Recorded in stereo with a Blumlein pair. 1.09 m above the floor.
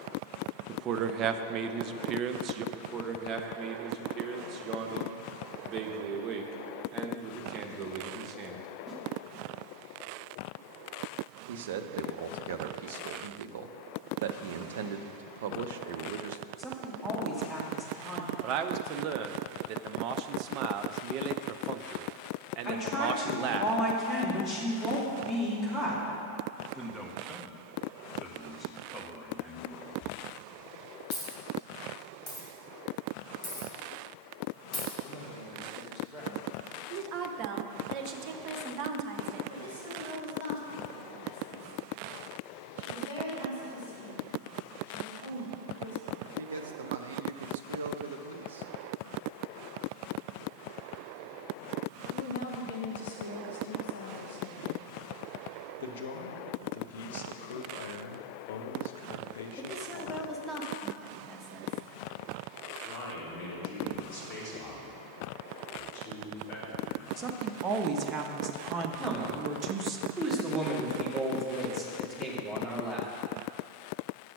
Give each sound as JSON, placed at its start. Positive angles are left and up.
{"t": 0.7, "sound": "a man speaking", "azimuth_deg": -35, "distance_m": 0.6}
{"t": 2.8, "sound": "a man speaking", "azimuth_deg": -30, "distance_m": 1.1}
{"t": 8.9, "sound": "a snare drum", "azimuth_deg": -5, "distance_m": 2.0}
{"t": 11.5, "sound": "a man speaking", "azimuth_deg": -60, "distance_m": 0.5}
{"t": 16.6, "sound": "a woman speaking", "azimuth_deg": 5, "distance_m": 1.6}
{"t": 18.4, "sound": "a man speaking", "azimuth_deg": -40, "distance_m": 0.5}
{"t": 22.6, "sound": "a woman speaking", "azimuth_deg": 20, "distance_m": 2.5}
{"t": 26.8, "sound": "a man speaking", "azimuth_deg": 10, "distance_m": 1.3}
{"t": 30.0, "sound": "a dropped coin", "azimuth_deg": 35, "distance_m": 2.5}
{"t": 35.0, "sound": "a man speaking", "azimuth_deg": 25, "distance_m": 3.0}
{"t": 36.9, "sound": "a woman speaking", "azimuth_deg": -40, "distance_m": 1.0}
{"t": 39.5, "sound": "a woman speaking", "azimuth_deg": 60, "distance_m": 3.5}
{"t": 46.2, "sound": "a man speaking", "azimuth_deg": -65, "distance_m": 0.7}
{"t": 52.1, "sound": "a woman speaking", "azimuth_deg": 55, "distance_m": 1.4}
{"t": 55.8, "sound": "a man speaking", "azimuth_deg": 60, "distance_m": 0.8}
{"t": 59.6, "sound": "a woman speaking", "azimuth_deg": 15, "distance_m": 1.7}
{"t": 62.9, "sound": "a man speaking", "azimuth_deg": 40, "distance_m": 3.0}
{"t": 67.2, "sound": "a woman speaking", "azimuth_deg": -25, "distance_m": 0.8}
{"t": 69.0, "sound": "a man speaking", "azimuth_deg": 0, "distance_m": 2.0}